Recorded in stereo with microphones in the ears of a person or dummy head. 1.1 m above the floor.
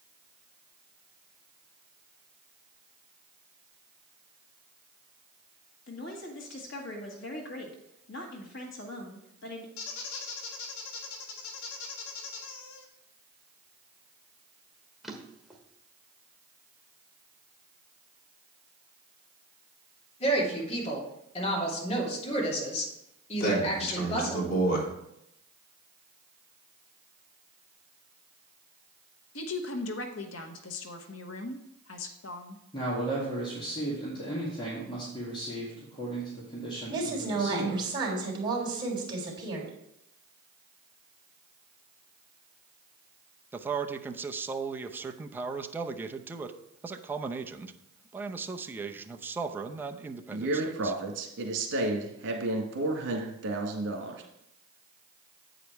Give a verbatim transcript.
The noise of this discovery was very great, not in France alone, but in... Very few people, and almost no stewardesses, either then actually bustle. The boy. Did you come directly down to the store from your room? Asked Thong. Now, whatever is received into anything must be received according to the conditions. Missus Noah and her sons had long since disappeared. Authority consists solely of certain powers delegated to it as a common agent by an association of sovereign and independent Yearly states. Profits, it is stated, have been four hundred thousand dollars.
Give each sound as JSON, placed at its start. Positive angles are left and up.
{"t": 5.9, "sound": "a woman speaking", "side_deg": 65, "distance_m": 1.6}
{"t": 9.8, "sound": "a squeak", "side_deg": 85, "distance_m": 1.5}
{"t": 15.0, "sound": "a drawer", "side_deg": -5, "distance_m": 1.3}
{"t": 20.2, "sound": "a woman speaking", "side_deg": 35, "distance_m": 2.5}
{"t": 23.4, "sound": "a man speaking", "side_deg": 50, "distance_m": 3.0}
{"t": 29.4, "sound": "a woman speaking", "side_deg": 75, "distance_m": 1.0}
{"t": 32.7, "sound": "a man speaking", "side_deg": 25, "distance_m": 2.0}
{"t": 36.9, "sound": "a woman speaking", "side_deg": -25, "distance_m": 3.5}
{"t": 43.5, "sound": "a man speaking", "side_deg": -15, "distance_m": 0.6}
{"t": 50.3, "sound": "a man speaking", "side_deg": -70, "distance_m": 1.9}